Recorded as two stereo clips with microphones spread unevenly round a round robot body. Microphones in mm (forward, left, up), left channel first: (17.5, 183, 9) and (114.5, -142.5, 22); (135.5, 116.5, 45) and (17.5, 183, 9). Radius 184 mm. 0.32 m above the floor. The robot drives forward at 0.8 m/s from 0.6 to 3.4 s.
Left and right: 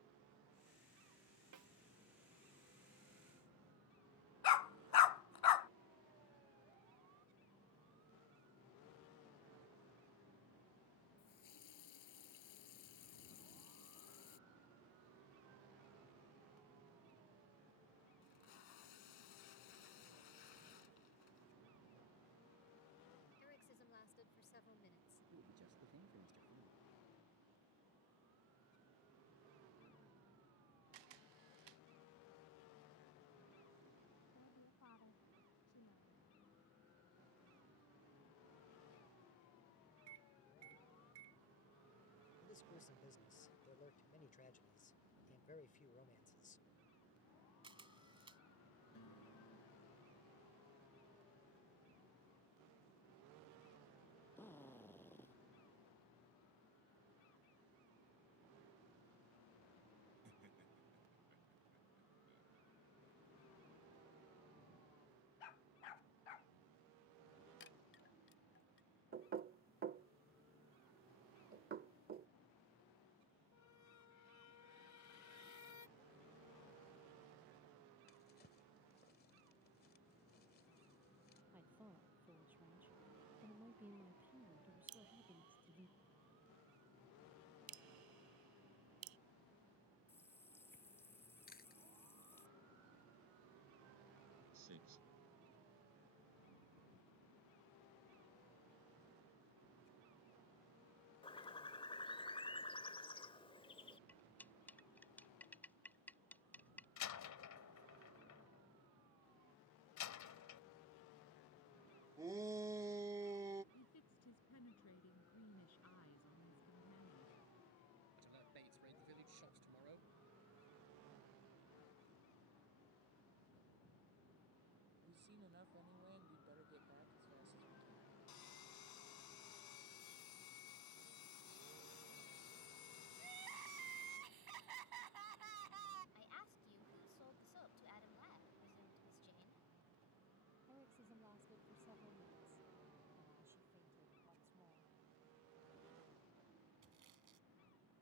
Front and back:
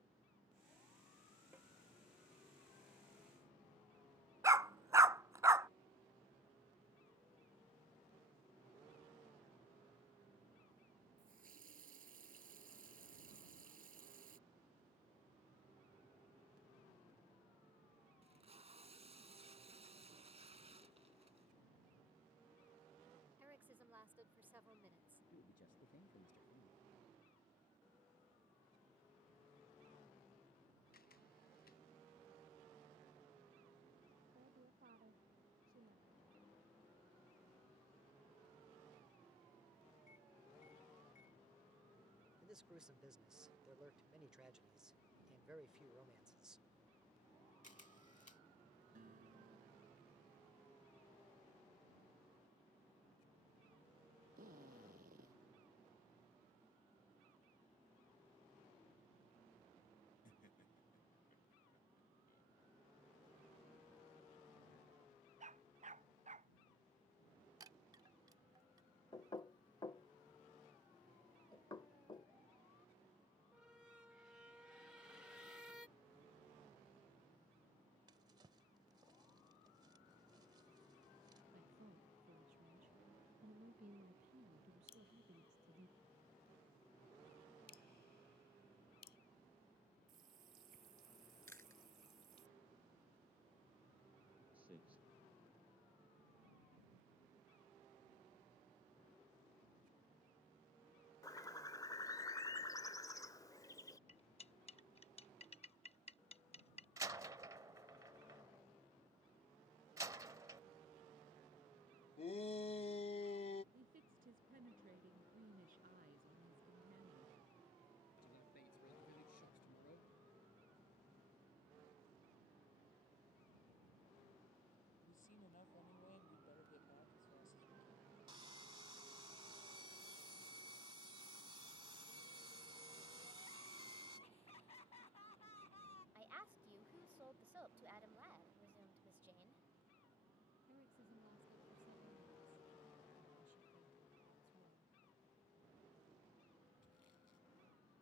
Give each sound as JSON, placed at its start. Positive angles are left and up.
{"t": 1.5, "sound": "a snare drum", "azimuth_deg": -125}
{"t": 4.4, "sound": "a dog barking", "azimuth_deg": 80}
{"t": 11.2, "sound": "a running tap", "azimuth_deg": 150}
{"t": 18.2, "sound": "tape being pulled", "azimuth_deg": 110}
{"t": 23.4, "sound": "a woman speaking", "azimuth_deg": 120}
{"t": 25.3, "sound": "a man speaking", "azimuth_deg": -25}
{"t": 30.9, "sound": "a camera shutter", "azimuth_deg": -75}
{"t": 34.4, "sound": "a woman speaking", "azimuth_deg": 160}
{"t": 40.1, "sound": "a microwave", "azimuth_deg": -90}
{"t": 42.4, "sound": "a man speaking", "azimuth_deg": 115}
{"t": 47.6, "sound": "a camera shutter", "azimuth_deg": 0}
{"t": 49.0, "sound": "a guitar", "azimuth_deg": 145}
{"t": 54.4, "sound": "a drill", "azimuth_deg": -170}
{"t": 60.2, "sound": "laughter", "azimuth_deg": -20}
{"t": 65.4, "sound": "a dog barking", "azimuth_deg": 125}
{"t": 67.6, "sound": "a chime", "azimuth_deg": 140}
{"t": 69.1, "sound": "knocking", "azimuth_deg": -85}
{"t": 73.5, "sound": "a squeak", "azimuth_deg": 75}
{"t": 78.1, "sound": "a drawer", "azimuth_deg": 155}
{"t": 81.5, "sound": "a woman speaking", "azimuth_deg": -160}
{"t": 84.9, "sound": "dripping", "azimuth_deg": -55}
{"t": 90.1, "sound": "a running tap", "azimuth_deg": -170}
{"t": 91.5, "sound": "chewing", "azimuth_deg": 40}
{"t": 94.5, "sound": "a man speaking", "azimuth_deg": -130}
{"t": 101.2, "sound": "a bird", "azimuth_deg": 45}
{"t": 104.1, "sound": "cutlery clinking", "azimuth_deg": 20}
{"t": 107.0, "sound": "a door slam", "azimuth_deg": 100}
{"t": 112.2, "sound": "a shout", "azimuth_deg": 5}
{"t": 113.7, "sound": "a woman speaking", "azimuth_deg": 160}
{"t": 118.2, "sound": "a man speaking", "azimuth_deg": -60}
{"t": 125.0, "sound": "a woman speaking", "azimuth_deg": -15}
{"t": 128.3, "sound": "sawing", "azimuth_deg": 100}
{"t": 133.2, "sound": "crying", "azimuth_deg": -95}
{"t": 136.2, "sound": "a woman speaking", "azimuth_deg": 85}
{"t": 140.7, "sound": "a woman speaking", "azimuth_deg": -155}
{"t": 146.8, "sound": "sawing", "azimuth_deg": -80}